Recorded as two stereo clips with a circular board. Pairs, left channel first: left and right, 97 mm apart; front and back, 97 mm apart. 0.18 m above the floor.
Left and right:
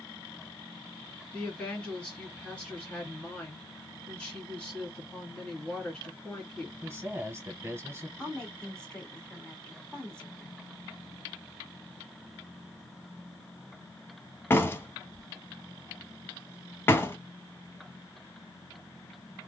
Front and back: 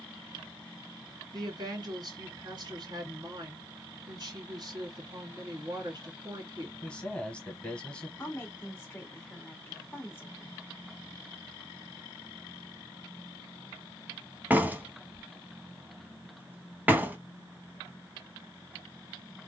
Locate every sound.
1.3 s a woman speaking: 165° left, 2.5 m
6.8 s a man speaking: 70° right, 1.2 m
8.2 s a woman speaking: 30° left, 1.7 m
14.5 s a door slam: 125° left, 0.8 m